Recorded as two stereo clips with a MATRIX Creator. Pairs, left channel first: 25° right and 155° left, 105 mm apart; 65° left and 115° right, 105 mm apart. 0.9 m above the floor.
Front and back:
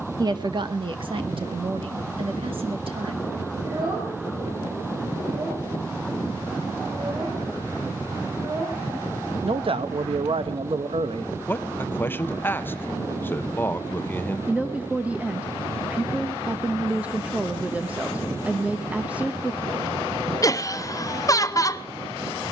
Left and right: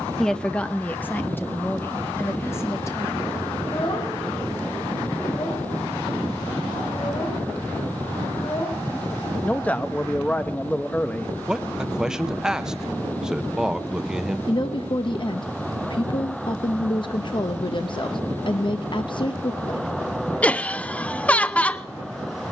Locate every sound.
0.2 s a woman speaking: 150° left, 0.8 m; by 3.3 s 130° left, 2.5 m
3.6 s a child speaking: 110° left, 3 m
9.4 s a man speaking: 140° left, 0.7 m
11.5 s a man speaking: 40° right, 0.7 m
14.5 s a woman speaking: 85° left, 0.8 m
20.4 s laughter: straight ahead, 0.5 m